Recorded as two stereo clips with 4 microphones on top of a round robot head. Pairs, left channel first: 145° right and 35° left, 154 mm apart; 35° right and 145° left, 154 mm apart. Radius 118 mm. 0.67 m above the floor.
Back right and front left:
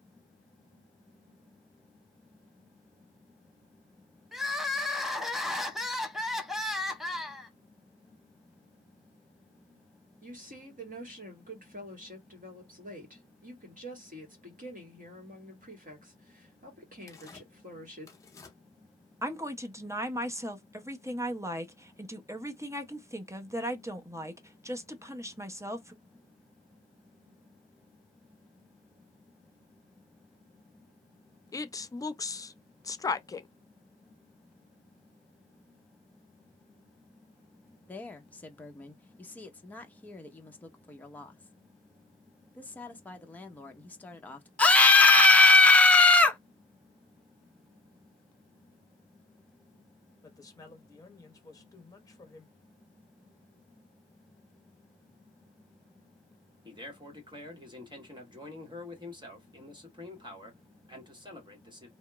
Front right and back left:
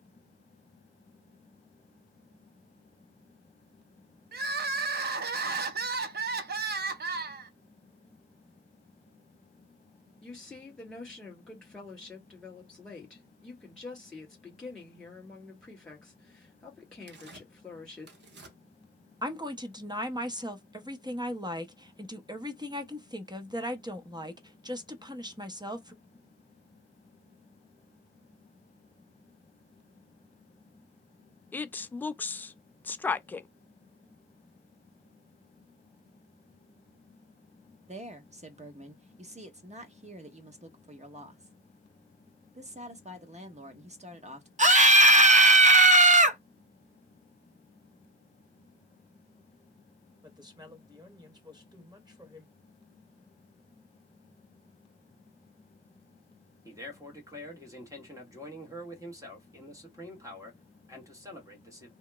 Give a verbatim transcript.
You see, the notion of good fellowship develops late. You can just see its beginning here among the prefects. Up at Cambridge it flourished. I'm going to deny myself everything I like and do everything I can think of that I don't like just to punish myself for... It looks striking. There, said Bergman. You see, it's not here that you must look for your loss. This satisfied the landlord, and he started off to... But the smell of the onions was too much for him. He therefore declared his intention of joining her with himself in the supreme power, and to celebrate the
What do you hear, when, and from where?
4.3 s crying: 125° left, 0.5 m
10.2 s a woman speaking: 50° left, 2 m
17.1 s tearing paper: 145° left, 0.6 m
19.2 s a woman speaking: 95° left, 0.6 m
31.5 s a woman speaking: 100° right, 0.5 m
37.9 s a woman speaking: 140° left, 0.7 m
44.6 s a scream: 135° left, 0.8 m
50.2 s a woman speaking: 175° left, 1.2 m
56.6 s a man speaking: 80° left, 1.4 m